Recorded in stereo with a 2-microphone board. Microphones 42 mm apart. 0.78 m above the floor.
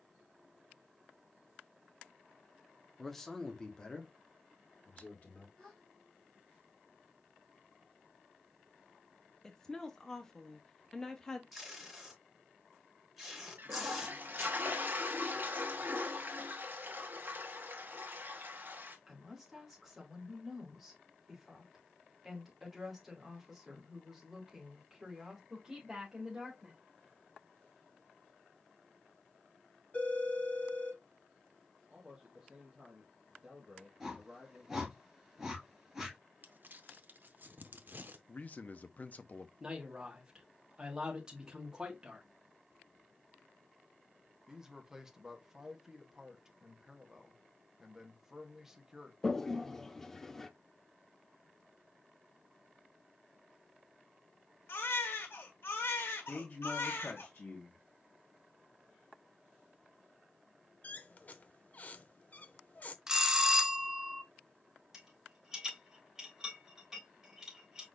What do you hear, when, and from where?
3.0 s a man speaking: 5° left (ahead or behind), 1.2 m; by 5.5 s 40° left (ahead or behind), 2 m
5.6 s a gasp: 15° left (ahead or behind), 2.5 m
9.4 s a woman speaking: 15° left (ahead or behind), 0.8 m
11.5 s tape being pulled: centre (ahead or behind), 3.5 m
13.6 s a toilet flushing: 50° right (ahead or behind), 1.2 m
19.1 s a woman speaking: 5° right (ahead or behind), 2.5 m
25.5 s a woman speaking: 15° right (ahead or behind), 3 m
29.9 s a phone ringing: 35° left (ahead or behind), 3.5 m
31.9 s a man speaking: 15° right (ahead or behind), 1.4 m
34.0 s a whoosh: 5° right (ahead or behind), 3 m
36.4 s crumpling: 50° right (ahead or behind), 0.6 m
38.3 s a man speaking: 40° left (ahead or behind), 0.6 m
39.6 s a man speaking: 20° right (ahead or behind), 1.6 m
44.5 s a man speaking: 10° right (ahead or behind), 1.0 m
49.2 s a toilet flushing: 10° left (ahead or behind), 0.5 m
54.7 s a baby crying: 75° left (ahead or behind), 1.4 m
56.3 s a man speaking: 60° left (ahead or behind), 1.2 m
60.8 s a squeak: 40° left (ahead or behind), 0.6 m
63.1 s a bell: 15° right (ahead or behind), 0.6 m
64.9 s a rattle: 10° right (ahead or behind), 3.5 m